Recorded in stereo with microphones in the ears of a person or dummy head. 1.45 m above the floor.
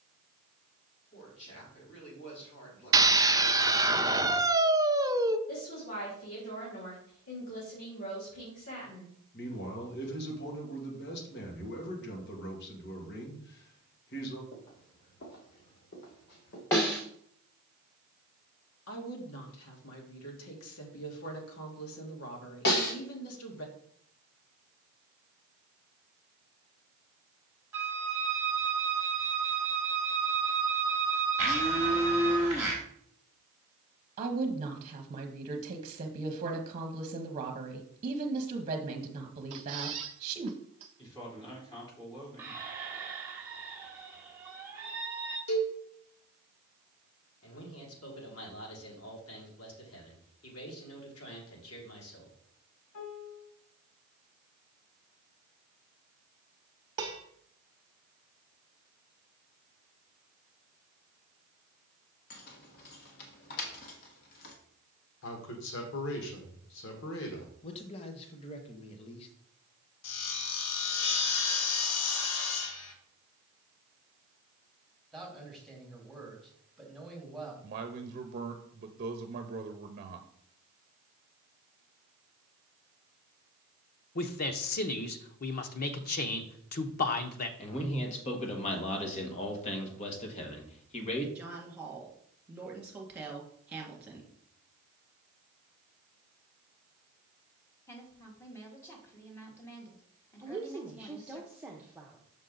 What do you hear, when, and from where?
1.1 s a woman speaking: 40° left (ahead or behind), 3.5 m
2.9 s a scream: 20° right (ahead or behind), 0.6 m
5.5 s a woman speaking: 90° left, 3 m
9.3 s a man speaking: 60° left (ahead or behind), 1.9 m
14.5 s footsteps: 60° left (ahead or behind), 3 m; by 16.6 s 65° left (ahead or behind), 3 m
16.7 s a snare drum: 15° left (ahead or behind), 0.8 m
18.9 s a woman speaking: 80° left, 1.9 m
22.6 s a snare drum: 65° left (ahead or behind), 2.0 m
27.7 s a flute: 15° right (ahead or behind), 1.5 m
31.4 s a blender: centre (ahead or behind), 0.9 m
34.2 s a woman speaking: 35° right (ahead or behind), 1.0 m
39.5 s a squeak: 30° right (ahead or behind), 0.6 m
41.0 s a man speaking: 25° left (ahead or behind), 4 m
42.4 s a squeak: 10° right (ahead or behind), 1.1 m
45.5 s a cowbell: 85° left, 2.5 m
47.4 s a man speaking: 80° left, 2.5 m
52.9 s a piano: 75° left (ahead or behind), 4 m
57.0 s dishes clattering: 25° right (ahead or behind), 0.8 m
62.3 s keys jangling: 60° left (ahead or behind), 1.3 m
65.2 s a man speaking: 70° left (ahead or behind), 1.5 m
67.6 s a man speaking: 35° left (ahead or behind), 0.9 m
70.0 s sawing: 80° left, 1.1 m
75.1 s a man speaking: centre (ahead or behind), 2.5 m
77.6 s a man speaking: 40° right (ahead or behind), 0.8 m
84.2 s a man speaking: 55° left (ahead or behind), 0.8 m
87.6 s a man speaking: 40° left (ahead or behind), 1.7 m
91.3 s a woman speaking: 10° right (ahead or behind), 2 m
97.9 s a woman speaking: 20° left (ahead or behind), 2.0 m
100.4 s a woman speaking: 5° right (ahead or behind), 0.9 m